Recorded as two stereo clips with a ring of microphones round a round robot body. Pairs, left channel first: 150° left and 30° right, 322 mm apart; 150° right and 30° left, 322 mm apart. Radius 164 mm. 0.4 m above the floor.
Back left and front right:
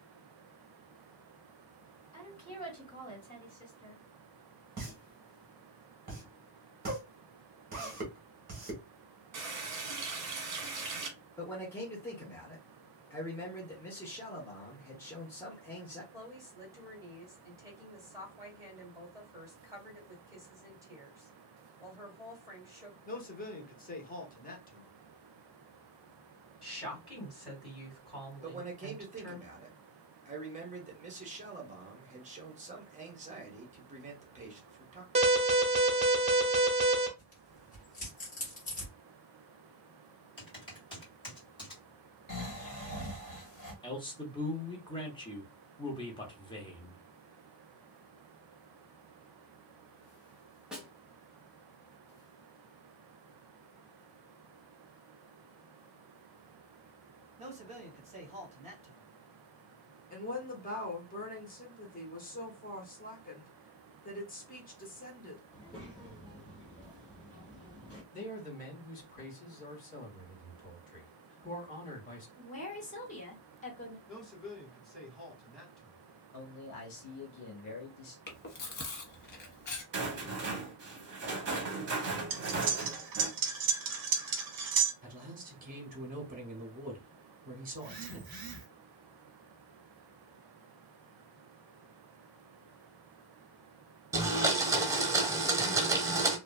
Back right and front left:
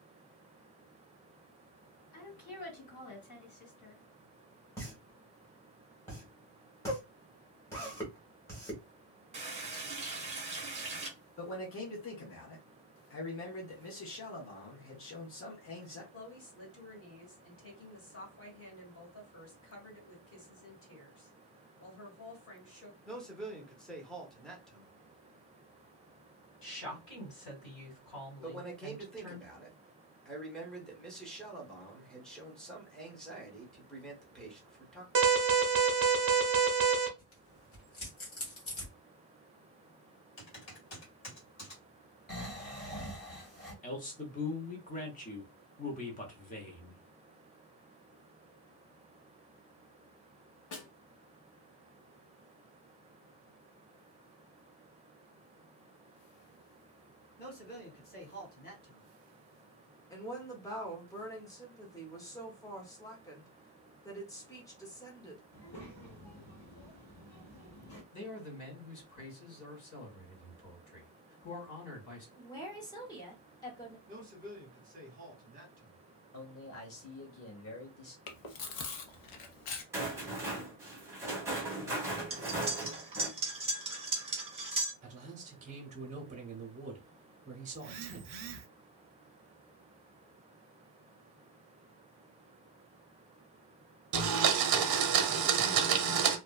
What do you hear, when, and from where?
2.1 s a woman speaking: 135° right, 1.9 m
4.8 s a pop: 75° right, 1.2 m
9.3 s a running tap: 35° right, 0.9 m
11.4 s a man speaking: 130° right, 0.9 m
16.1 s a woman speaking: 110° right, 1.6 m
23.1 s a man speaking: 125° left, 0.8 m
26.6 s a woman speaking: 135° right, 1.7 m
28.4 s a man speaking: 65° right, 0.9 m
35.1 s an alarm: 25° left, 0.7 m
37.2 s tearing paper: 155° right, 1.5 m
40.4 s typing on a keyboard: 140° right, 1.7 m
42.3 s snoring: 165° left, 1.5 m
43.8 s a man speaking: 155° right, 0.8 m
50.7 s a snare drum: 120° right, 1.0 m
57.4 s a man speaking: 95° right, 1.7 m
60.1 s a woman speaking: 145° left, 1.0 m
65.5 s a child speaking: 125° right, 1.2 m
68.1 s a man speaking: 150° right, 1.7 m
72.4 s a woman speaking: 155° left, 1.1 m
74.1 s a man speaking: 60° left, 1.5 m
76.3 s a man speaking: 170° left, 1.3 m
78.3 s chewing: 150° right, 0.7 m
79.9 s a rattle: 45° right, 1.1 m
82.3 s cutlery clinking: 40° right, 0.9 m
85.0 s a man speaking: 5° right, 0.8 m
87.7 s a phone buzzing: 35° left, 0.7 m
94.1 s a blender: 50° left, 0.8 m